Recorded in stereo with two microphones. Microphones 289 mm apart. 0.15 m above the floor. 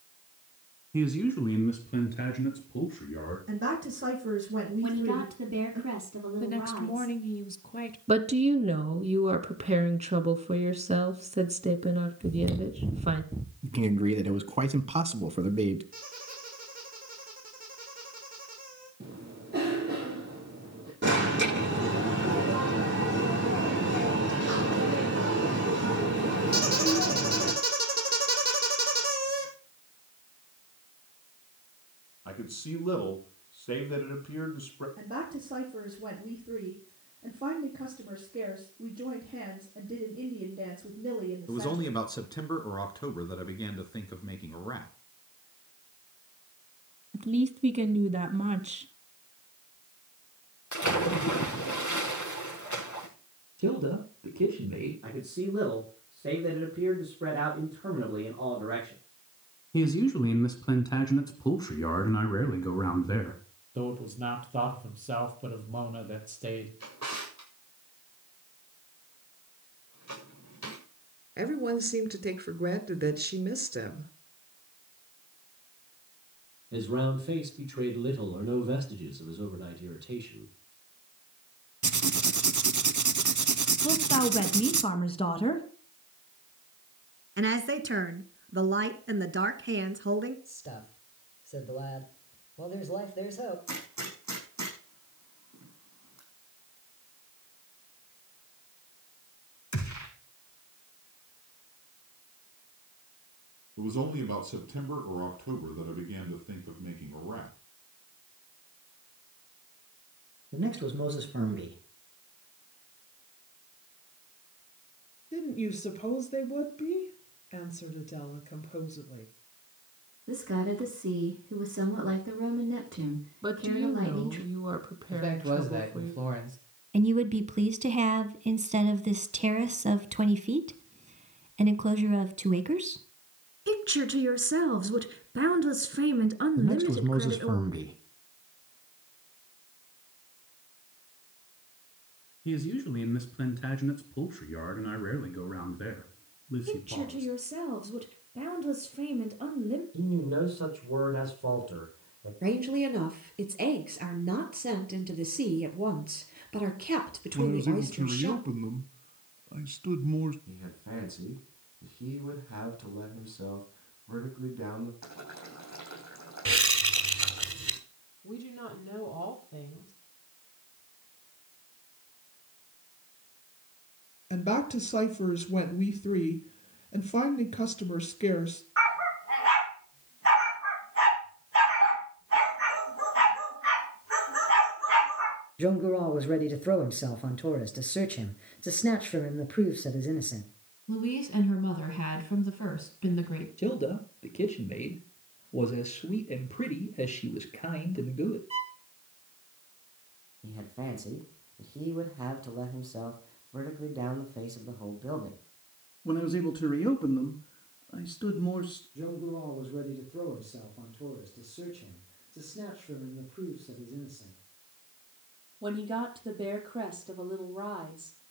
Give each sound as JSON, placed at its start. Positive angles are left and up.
{"t": 0.9, "sound": "a man speaking", "side_deg": -10, "distance_m": 1.7}
{"t": 3.5, "sound": "a woman speaking", "side_deg": -40, "distance_m": 8.0}
{"t": 4.8, "sound": "a woman speaking", "side_deg": -65, "distance_m": 3.0}
{"t": 6.4, "sound": "a woman speaking", "side_deg": 30, "distance_m": 1.3}
{"t": 8.1, "sound": "a woman speaking", "side_deg": -25, "distance_m": 1.3}
{"t": 12.2, "sound": "chewing", "side_deg": -10, "distance_m": 1.3}
{"t": 13.6, "sound": "a man speaking", "side_deg": -20, "distance_m": 1.0}
{"t": 15.9, "sound": "a squeak", "side_deg": -30, "distance_m": 4.5}
{"t": 19.0, "sound": "a cough", "side_deg": -35, "distance_m": 4.0}
{"t": 21.0, "sound": "an alarm", "side_deg": -40, "distance_m": 8.5}
{"t": 26.5, "sound": "a squeak", "side_deg": -35, "distance_m": 3.0}
{"t": 32.2, "sound": "a man speaking", "side_deg": 60, "distance_m": 4.5}
{"t": 35.0, "sound": "a woman speaking", "side_deg": -30, "distance_m": 6.0}
{"t": 41.5, "sound": "a man speaking", "side_deg": 15, "distance_m": 2.0}
{"t": 47.1, "sound": "a woman speaking", "side_deg": -25, "distance_m": 1.1}
{"t": 50.7, "sound": "a splash", "side_deg": 75, "distance_m": 3.5}
{"t": 53.6, "sound": "a man speaking", "side_deg": -70, "distance_m": 7.5}
{"t": 55.0, "sound": "a man speaking", "side_deg": -35, "distance_m": 6.0}
{"t": 59.7, "sound": "a man speaking", "side_deg": 15, "distance_m": 1.6}
{"t": 63.8, "sound": "a man speaking", "side_deg": -25, "distance_m": 4.5}
{"t": 66.8, "sound": "a drawer", "side_deg": -65, "distance_m": 7.5}
{"t": 71.4, "sound": "a woman speaking", "side_deg": -35, "distance_m": 1.6}
{"t": 76.7, "sound": "a man speaking", "side_deg": -35, "distance_m": 6.0}
{"t": 81.8, "sound": "writing", "side_deg": -80, "distance_m": 0.7}
{"t": 83.8, "sound": "a woman speaking", "side_deg": 20, "distance_m": 1.7}
{"t": 87.4, "sound": "a woman speaking", "side_deg": -40, "distance_m": 1.4}
{"t": 90.5, "sound": "a man speaking", "side_deg": 45, "distance_m": 4.0}
{"t": 93.7, "sound": "a gunshot", "side_deg": -70, "distance_m": 6.5}
{"t": 99.7, "sound": "a gunshot", "side_deg": 70, "distance_m": 3.5}
{"t": 103.8, "sound": "a man speaking", "side_deg": -70, "distance_m": 6.0}
{"t": 110.5, "sound": "a man speaking", "side_deg": -40, "distance_m": 5.0}
{"t": 115.3, "sound": "a woman speaking", "side_deg": 25, "distance_m": 2.5}
{"t": 120.3, "sound": "a woman speaking", "side_deg": -40, "distance_m": 8.0}
{"t": 123.4, "sound": "a woman speaking", "side_deg": -15, "distance_m": 1.5}
{"t": 125.1, "sound": "a man speaking", "side_deg": -25, "distance_m": 4.5}
{"t": 126.9, "sound": "a woman speaking", "side_deg": -25, "distance_m": 1.2}
{"t": 133.7, "sound": "a woman speaking", "side_deg": -40, "distance_m": 1.4}
{"t": 136.6, "sound": "a man speaking", "side_deg": -15, "distance_m": 1.3}
{"t": 142.4, "sound": "a man speaking", "side_deg": 45, "distance_m": 2.0}
{"t": 146.7, "sound": "a woman speaking", "side_deg": -20, "distance_m": 3.5}
{"t": 149.9, "sound": "a man speaking", "side_deg": -60, "distance_m": 6.5}
{"t": 152.4, "sound": "a woman speaking", "side_deg": -30, "distance_m": 3.5}
{"t": 157.3, "sound": "a man speaking", "side_deg": -30, "distance_m": 1.1}
{"t": 160.5, "sound": "a man speaking", "side_deg": -65, "distance_m": 6.5}
{"t": 165.0, "sound": "boiling", "side_deg": -65, "distance_m": 7.0}
{"t": 166.4, "sound": "a whoosh", "side_deg": -50, "distance_m": 1.6}
{"t": 168.2, "sound": "a woman speaking", "side_deg": 60, "distance_m": 4.5}
{"t": 174.3, "sound": "a woman speaking", "side_deg": 25, "distance_m": 2.5}
{"t": 178.8, "sound": "a dog barking", "side_deg": -50, "distance_m": 4.0}
{"t": 185.6, "sound": "a man speaking", "side_deg": 5, "distance_m": 2.5}
{"t": 190.9, "sound": "a woman speaking", "side_deg": 65, "distance_m": 4.0}
{"t": 193.6, "sound": "a man speaking", "side_deg": 25, "distance_m": 2.5}
{"t": 198.5, "sound": "a violin", "side_deg": -20, "distance_m": 1.0}
{"t": 200.4, "sound": "a man speaking", "side_deg": -10, "distance_m": 5.0}
{"t": 206.1, "sound": "a man speaking", "side_deg": 15, "distance_m": 1.8}
{"t": 208.9, "sound": "a man speaking", "side_deg": -20, "distance_m": 5.5}
{"t": 215.6, "sound": "a woman speaking", "side_deg": -15, "distance_m": 4.5}